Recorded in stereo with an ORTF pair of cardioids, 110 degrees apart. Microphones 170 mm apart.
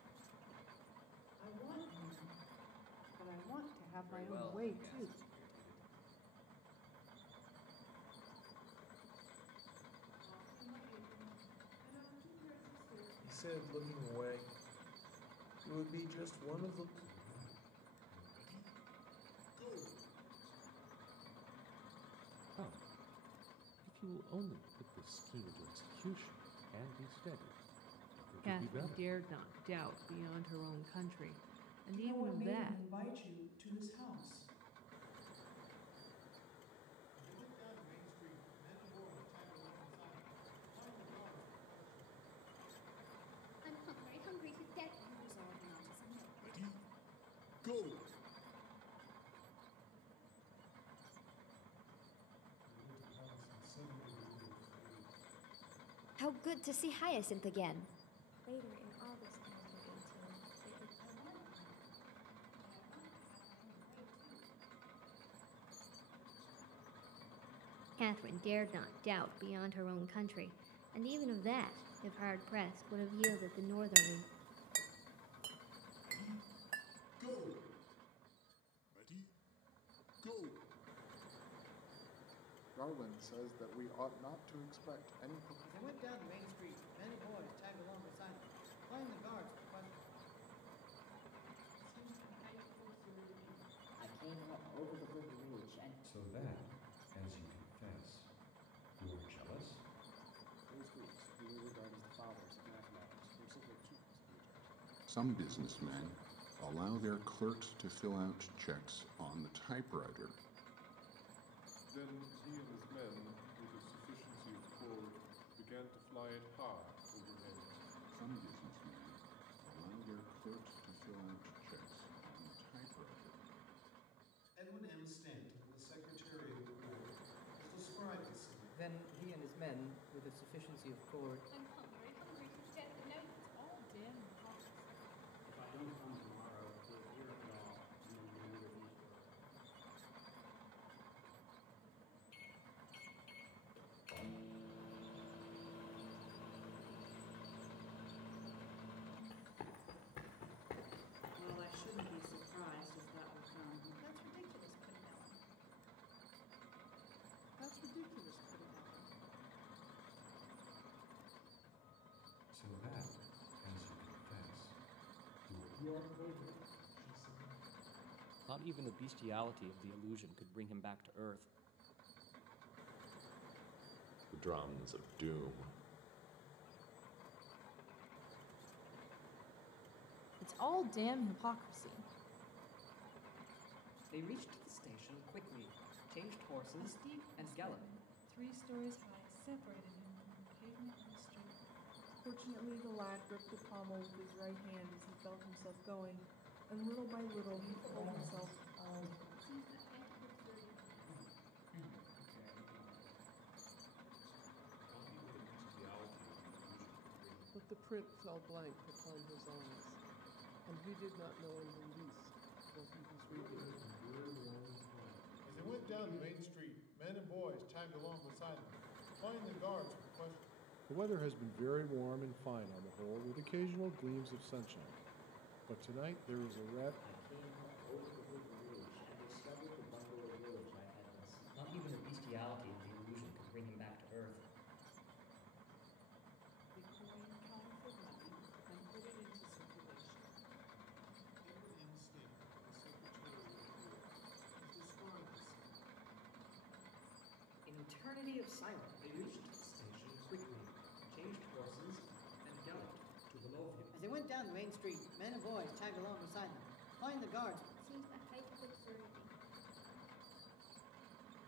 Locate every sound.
1.4 s a woman speaking: 65° left, 4 m; by 5.1 s 25° right, 1.2 m
4.1 s a man speaking: 70° left, 2.5 m
10.2 s a woman speaking: 60° left, 4.5 m
13.2 s a man speaking: 15° left, 1.4 m
16.9 s a man speaking: 65° left, 6 m
18.4 s a man speaking: 60° left, 4 m
22.5 s a man speaking: 30° right, 0.7 m
28.4 s a woman speaking: 60° right, 0.6 m
31.9 s a woman speaking: 70° left, 6 m
37.1 s a man speaking: 60° left, 4 m
43.6 s a woman speaking: 60° left, 2.5 m
45.0 s a woman speaking: 55° left, 2 m
46.4 s a man speaking: 55° left, 1.5 m
52.7 s a man speaking: 65° left, 4.5 m
56.2 s a woman speaking: 50° left, 0.6 m
58.5 s a woman speaking: 70° left, 2 m
61.0 s a woman speaking: 65° left, 5 m
68.0 s a woman speaking: 60° right, 0.7 m
73.2 s a clink: 55° right, 0.9 m
76.0 s a man speaking: 70° left, 6 m
79.0 s a man speaking: 30° left, 1.2 m
82.8 s a man speaking: 25° left, 1.2 m
85.6 s a man speaking: 65° left, 2.5 m
91.8 s a woman speaking: 65° left, 5 m
94.0 s a man speaking: 50° left, 1.9 m
96.0 s a man speaking: 55° left, 3 m
100.7 s a man speaking: 35° right, 1.1 m
105.1 s a man speaking: 25° right, 0.8 m
111.9 s a man speaking: 65° left, 2.5 m
118.1 s a man speaking: 55° right, 1.1 m
124.6 s a man speaking: 70° left, 6 m
128.8 s a man speaking: 60° left, 1.6 m
131.5 s a woman speaking: 55° left, 3 m
133.3 s a woman speaking: 60° left, 1.7 m
135.4 s a man speaking: 70° left, 3 m
142.3 s a microwave: 60° left, 4.5 m
149.3 s running footsteps: 70° left, 4 m
151.4 s a woman speaking: 55° left, 3.5 m
154.0 s a woman speaking: 50° left, 2.5 m
157.6 s a woman speaking: 60° left, 2.0 m
162.5 s a man speaking: 55° left, 3.5 m
165.8 s a man speaking: 55° left, 4 m
168.5 s a man speaking: 40° right, 0.6 m
174.3 s a man speaking: 30° right, 1.2 m
180.4 s a woman speaking: 20° left, 0.7 m
184.1 s a man speaking: 55° left, 1.7 m
186.8 s a woman speaking: 55° right, 1.7 m
192.2 s a woman speaking: 10° right, 1.0 m
197.5 s a woman speaking: 65° left, 6.5 m
199.3 s a woman speaking: 55° left, 3.5 m
200.9 s a man speaking: 65° left, 5.5 m
204.9 s a man speaking: 65° left, 3.5 m
207.5 s a woman speaking: 20° right, 0.8 m
213.3 s a man speaking: 60° left, 4 m
215.4 s a man speaking: 50° left, 2.5 m
220.9 s a man speaking: 40° right, 0.8 m
227.0 s a man speaking: 65° left, 3 m
231.6 s a man speaking: 60° left, 4.5 m
236.8 s a woman speaking: 45° left, 2 m
241.4 s a man speaking: 55° left, 3 m
247.7 s a man speaking: 60° left, 3 m
249.0 s a man speaking: 60° left, 5 m
253.9 s a man speaking: 45° left, 1.8 m
257.7 s a woman speaking: 65° right, 2.0 m